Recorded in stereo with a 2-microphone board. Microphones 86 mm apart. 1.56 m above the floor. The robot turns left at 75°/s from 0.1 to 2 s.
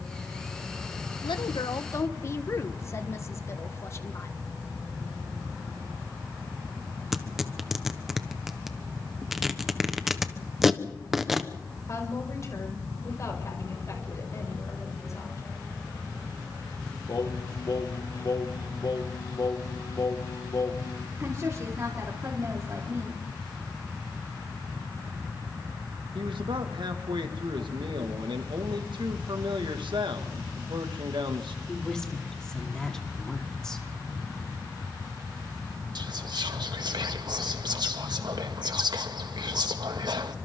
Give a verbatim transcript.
"Little girl, don't be rude," said Missus Biddle, flushing hot. Cosmo returned without having effected any further resolve. "I'm sure she has not got a pug nose like me." He was about halfway through his meal when an only too familiar sound approaching down the street. He whispered some magical words.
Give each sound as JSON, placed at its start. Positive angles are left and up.
{"t": 1.2, "sound": "a woman speaking", "azimuth_deg": 95, "distance_m": 1.2}
{"t": 7.1, "sound": "tearing paper", "side_deg": -5, "distance_m": 1.2}
{"t": 11.9, "sound": "a woman speaking", "side_deg": 40, "distance_m": 6.0}
{"t": 17.1, "sound": "singing", "side_deg": 50, "distance_m": 1.9}
{"t": 21.2, "sound": "a woman speaking", "side_deg": -30, "distance_m": 4.5}
{"t": 26.1, "sound": "a man speaking", "side_deg": -85, "distance_m": 2.0}
{"t": 31.7, "sound": "a woman speaking", "side_deg": 5, "distance_m": 3.0}
{"t": 36.0, "sound": "whispering", "side_deg": -65, "distance_m": 1.9}